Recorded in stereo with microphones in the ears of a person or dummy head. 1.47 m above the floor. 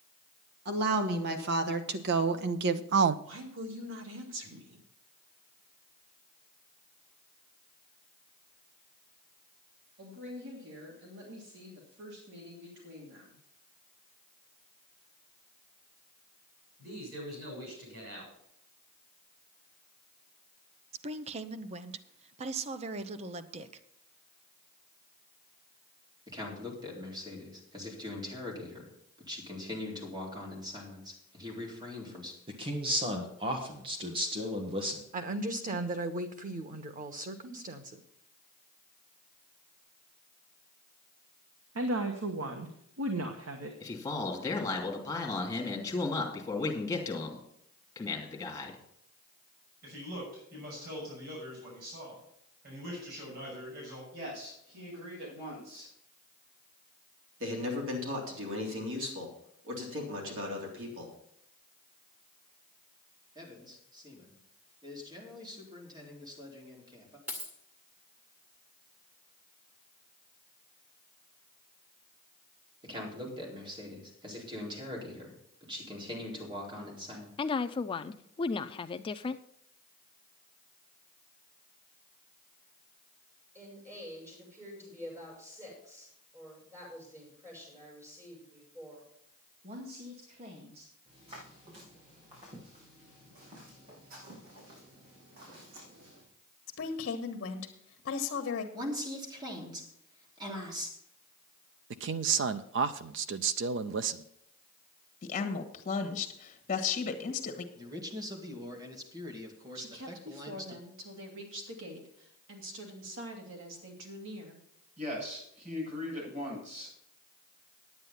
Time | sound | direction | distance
0.7 | a woman speaking | 60° right (ahead or behind) | 2 m
3.2 | a woman speaking | 75° right (ahead or behind) | 2.0 m
10.0 | a woman speaking | 70° right (ahead or behind) | 2.5 m
16.8 | a man speaking | 75° right (ahead or behind) | 7 m
20.9 | a woman speaking | 35° right (ahead or behind) | 0.9 m
26.3 | a man speaking | 25° right (ahead or behind) | 4 m
32.5 | a man speaking | 30° right (ahead or behind) | 1.5 m
35.1 | a woman speaking | 45° right (ahead or behind) | 1.1 m
41.8 | a woman speaking | 85° right | 1.3 m
43.8 | a man speaking | 15° left (ahead or behind) | 2.5 m
49.8 | a man speaking | 55° right (ahead or behind) | 6.5 m
54.1 | a man speaking | 70° right (ahead or behind) | 7 m
57.4 | a man speaking | 75° right (ahead or behind) | 3.5 m
63.4 | a man speaking | 25° right (ahead or behind) | 4 m
67.3 | a dropped coin | 10° right (ahead or behind) | 2.0 m
72.8 | a man speaking | 25° right (ahead or behind) | 4 m
77.4 | a woman speaking | 25° left (ahead or behind) | 0.5 m
83.5 | a woman speaking | 15° right (ahead or behind) | 7.5 m
89.6 | a woman speaking | 35° right (ahead or behind) | 1.9 m
91.0 | footsteps | 35° right (ahead or behind) | 7.5 m
96.7 | a woman speaking | 80° left | 1.3 m
98.7 | a woman speaking | 20° right (ahead or behind) | 3 m
101.9 | a man speaking | 60° right (ahead or behind) | 0.6 m
105.2 | a woman speaking | 35° left (ahead or behind) | 1.6 m
107.7 | a man speaking | 20° right (ahead or behind) | 2.5 m
109.8 | a woman speaking | 75° right (ahead or behind) | 3 m
115.0 | a man speaking | 40° right (ahead or behind) | 8 m